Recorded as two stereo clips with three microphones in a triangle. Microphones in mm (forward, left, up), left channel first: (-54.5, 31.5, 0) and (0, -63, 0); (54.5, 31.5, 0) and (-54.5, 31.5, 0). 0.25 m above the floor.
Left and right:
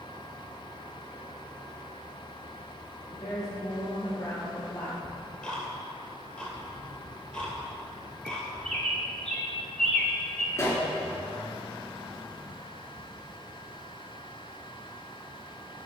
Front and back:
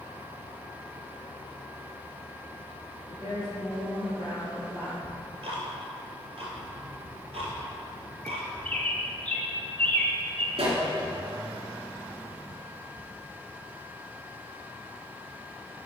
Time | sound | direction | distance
3.1 | a woman speaking | 60° left | 3 m
5.0 | ticking | 160° right | 3 m
8.2 | a bird | 45° left | 1.5 m
10.6 | a pop | straight behind | 3 m